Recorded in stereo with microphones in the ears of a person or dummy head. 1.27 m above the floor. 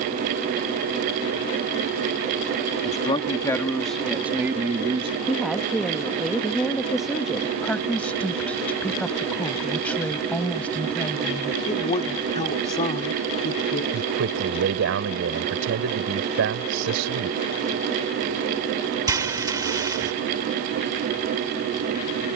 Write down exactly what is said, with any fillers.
Drunken Caderousse has made me lose. He has preeminently the hand of the surgeon. Parker stooped to pick up the coat, which lay almost entangled. It wouldn't help some. He could. He quickly lay down again and pretended to be fast asleep.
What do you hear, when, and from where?
2.8 s a man speaking: 35° left (ahead or behind); by 5.2 s 30° right (ahead or behind)
5.3 s a woman speaking: centre (ahead or behind)
7.6 s a woman speaking: 10° left (ahead or behind)
11.7 s a woman speaking: 30° left (ahead or behind)
13.9 s a man speaking: 70° right (ahead or behind)
19.1 s frying: 20° right (ahead or behind)